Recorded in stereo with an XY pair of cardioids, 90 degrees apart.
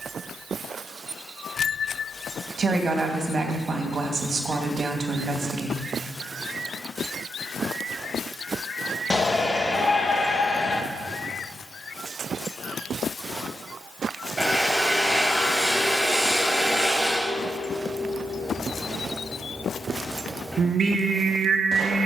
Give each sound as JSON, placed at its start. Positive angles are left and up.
{"t": 2.6, "sound": "a woman speaking", "azimuth_deg": -50, "distance_m": 2.5}
{"t": 9.1, "sound": "a shout", "azimuth_deg": 25, "distance_m": 2.5}
{"t": 14.4, "sound": "a drill", "azimuth_deg": -15, "distance_m": 5.0}
{"t": 20.6, "sound": "singing", "azimuth_deg": -55, "distance_m": 1.5}